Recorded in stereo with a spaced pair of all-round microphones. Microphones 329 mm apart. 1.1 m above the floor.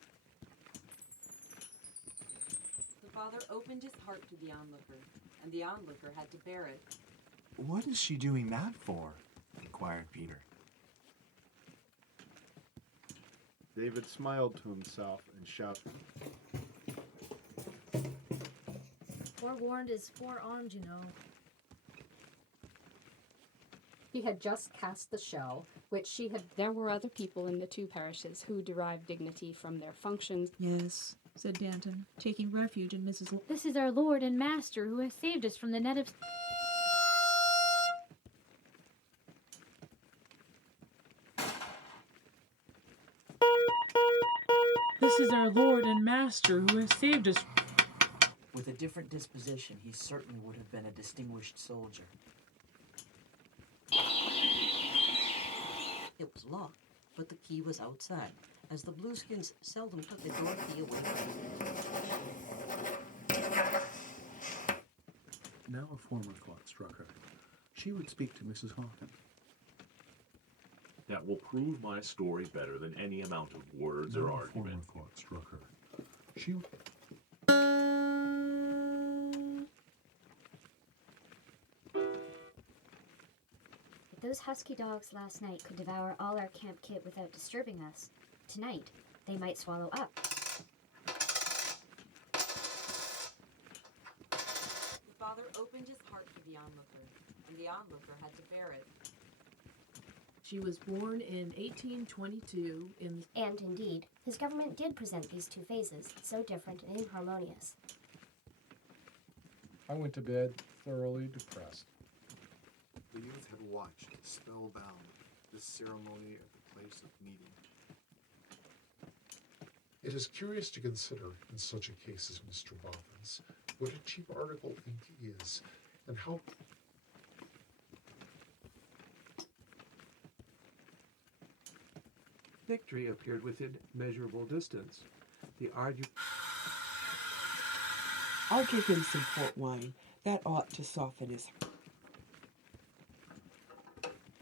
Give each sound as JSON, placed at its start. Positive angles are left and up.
{"t": 0.9, "sound": "a chime", "side_deg": -15, "distance_m": 1.4}
{"t": 3.0, "sound": "a woman speaking", "side_deg": -75, "distance_m": 1.3}
{"t": 7.6, "sound": "a man speaking", "side_deg": -75, "distance_m": 0.7}
{"t": 13.8, "sound": "a man speaking", "side_deg": -45, "distance_m": 0.7}
{"t": 15.8, "sound": "running footsteps", "side_deg": 35, "distance_m": 1.5}
{"t": 19.4, "sound": "a woman speaking", "side_deg": 40, "distance_m": 0.7}
{"t": 24.1, "sound": "a woman speaking", "side_deg": -10, "distance_m": 0.9}
{"t": 26.6, "sound": "a woman speaking", "side_deg": 15, "distance_m": 0.6}
{"t": 30.6, "sound": "a woman speaking", "side_deg": -55, "distance_m": 0.5}
{"t": 33.5, "sound": "a woman speaking", "side_deg": 5, "distance_m": 0.7}
{"t": 36.2, "sound": "a violin", "side_deg": -65, "distance_m": 1.1}
{"t": 41.4, "sound": "a gunshot", "side_deg": 15, "distance_m": 1.4}
{"t": 43.4, "sound": "an alarm", "side_deg": 15, "distance_m": 0.5}
{"t": 45.0, "sound": "a woman speaking", "side_deg": -35, "distance_m": 0.6}
{"t": 46.4, "sound": "ticking", "side_deg": -70, "distance_m": 0.5}
{"t": 48.5, "sound": "a man speaking", "side_deg": -60, "distance_m": 1.2}
{"t": 53.9, "sound": "a bird", "side_deg": 20, "distance_m": 0.7}
{"t": 56.2, "sound": "a woman speaking", "side_deg": 75, "distance_m": 0.8}
{"t": 60.2, "sound": "writing", "side_deg": 25, "distance_m": 0.5}
{"t": 65.7, "sound": "a man speaking", "side_deg": -45, "distance_m": 0.8}
{"t": 71.1, "sound": "a man speaking", "side_deg": -50, "distance_m": 0.8}
{"t": 74.1, "sound": "a man speaking", "side_deg": -65, "distance_m": 1.6}
{"t": 75.6, "sound": "running footsteps", "side_deg": -30, "distance_m": 1.2}
{"t": 77.5, "sound": "a guitar", "side_deg": -45, "distance_m": 0.5}
{"t": 81.9, "sound": "a piano", "side_deg": -35, "distance_m": 0.8}
{"t": 84.1, "sound": "a woman speaking", "side_deg": 85, "distance_m": 1.1}
{"t": 90.2, "sound": "a dropped coin", "side_deg": -45, "distance_m": 1.3}
{"t": 95.1, "sound": "a woman speaking", "side_deg": -60, "distance_m": 1.3}
{"t": 100.4, "sound": "a woman speaking", "side_deg": -45, "distance_m": 1.4}
{"t": 103.3, "sound": "a woman speaking", "side_deg": -55, "distance_m": 1.4}
{"t": 109.9, "sound": "a man speaking", "side_deg": 0, "distance_m": 1.2}
{"t": 113.1, "sound": "a man speaking", "side_deg": 60, "distance_m": 1.0}
{"t": 120.0, "sound": "a man speaking", "side_deg": 30, "distance_m": 1.6}
{"t": 126.5, "sound": "a squeak", "side_deg": 80, "distance_m": 0.6}
{"t": 132.7, "sound": "a man speaking", "side_deg": -55, "distance_m": 0.5}
{"t": 136.2, "sound": "crushing", "side_deg": -60, "distance_m": 1.4}
{"t": 138.5, "sound": "a woman speaking", "side_deg": -20, "distance_m": 0.6}
{"t": 141.6, "sound": "a rattle", "side_deg": 50, "distance_m": 0.5}